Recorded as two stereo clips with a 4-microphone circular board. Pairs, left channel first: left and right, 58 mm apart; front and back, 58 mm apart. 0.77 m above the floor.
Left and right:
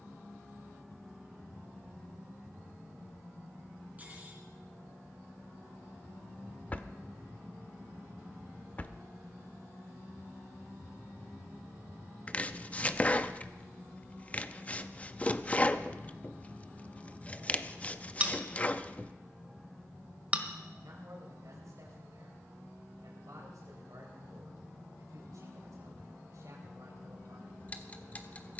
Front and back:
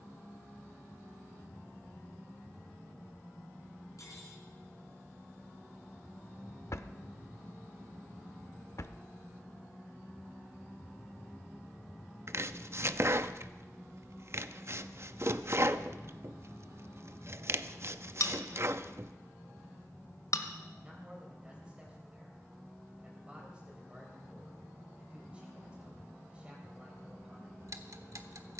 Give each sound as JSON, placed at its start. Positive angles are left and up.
{"t": 4.0, "sound": "cutlery clinking", "azimuth_deg": -25, "distance_m": 5.0}
{"t": 6.7, "sound": "a drawer", "azimuth_deg": 30, "distance_m": 0.7}
{"t": 12.3, "sound": "chopping", "azimuth_deg": 150, "distance_m": 0.6}
{"t": 18.2, "sound": "a bell", "azimuth_deg": -20, "distance_m": 1.5}
{"t": 20.8, "sound": "a man speaking", "azimuth_deg": -110, "distance_m": 3.5}
{"t": 27.6, "sound": "ticking", "azimuth_deg": 155, "distance_m": 1.2}